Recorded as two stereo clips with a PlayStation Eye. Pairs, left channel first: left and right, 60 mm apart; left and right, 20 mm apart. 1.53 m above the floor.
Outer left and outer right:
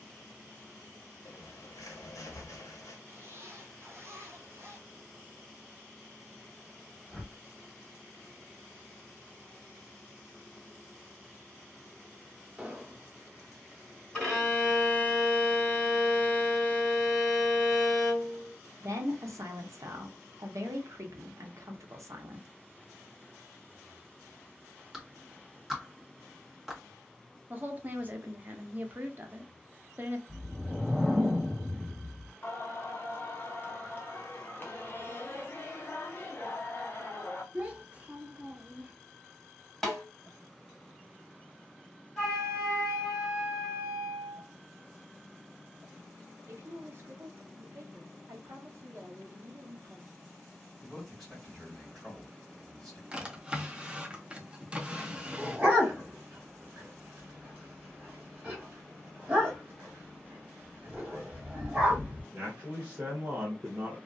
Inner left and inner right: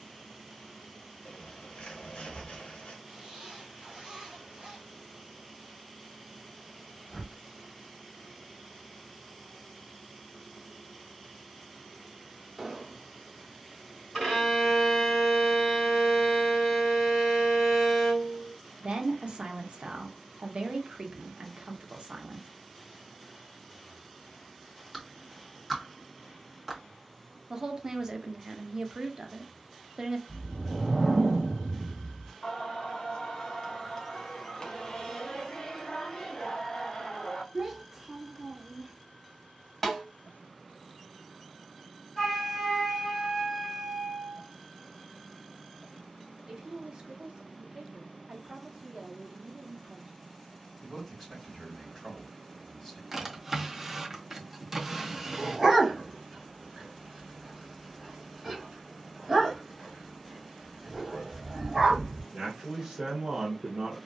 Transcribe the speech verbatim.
Then a silent style, a very creepy, uncomfortable silence. The whole plan was open to him, and he approved of it. But in a If you only scribbled a few papers, I promise you that I would immediately punch you. We both expected her to make trouble, but instead... Naturally, San Juan could not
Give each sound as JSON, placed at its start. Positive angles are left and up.
{"t": 1.2, "sound": "a bird", "side_deg": 70, "distance_m": 0.8}
{"t": 3.1, "sound": "a zipper", "side_deg": -45, "distance_m": 1.9}
{"t": 7.1, "sound": "a whoosh", "side_deg": 10, "distance_m": 0.9}
{"t": 12.6, "sound": "an explosion", "side_deg": -15, "distance_m": 0.6}
{"t": 14.1, "sound": "a violin", "side_deg": 5, "distance_m": 2.0}
{"t": 18.8, "sound": "a woman speaking", "side_deg": -65, "distance_m": 0.7}
{"t": 24.9, "sound": "a clap", "side_deg": -5, "distance_m": 1.1}
{"t": 27.5, "sound": "a woman speaking", "side_deg": -30, "distance_m": 0.6}
{"t": 30.3, "sound": "a whoosh", "side_deg": -5, "distance_m": 1.3}
{"t": 32.4, "sound": "singing", "side_deg": 35, "distance_m": 0.8}
{"t": 37.5, "sound": "a child speaking", "side_deg": -20, "distance_m": 0.5}
{"t": 39.8, "sound": "a snare drum", "side_deg": 0, "distance_m": 1.6}
{"t": 42.2, "sound": "a flute", "side_deg": 5, "distance_m": 1.9}
{"t": 46.5, "sound": "a woman speaking", "side_deg": -40, "distance_m": 1.0}
{"t": 50.8, "sound": "a man speaking", "side_deg": 0, "distance_m": 1.6}
{"t": 53.1, "sound": "a drawer", "side_deg": -20, "distance_m": 0.6}
{"t": 55.4, "sound": "a dog barking", "side_deg": -25, "distance_m": 1.4}
{"t": 62.3, "sound": "a man speaking", "side_deg": -25, "distance_m": 0.7}